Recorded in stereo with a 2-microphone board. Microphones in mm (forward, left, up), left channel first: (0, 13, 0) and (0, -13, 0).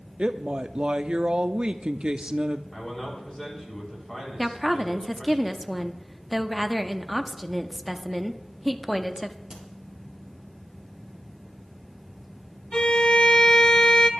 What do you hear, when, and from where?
0.2 s a woman speaking: 35° right (ahead or behind), 0.7 m
2.7 s a man speaking: 25° left (ahead or behind), 6 m
4.4 s a woman speaking: 5° left (ahead or behind), 0.7 m
9.5 s a crack: 5° right (ahead or behind), 4.5 m
12.7 s a violin: 35° left (ahead or behind), 0.9 m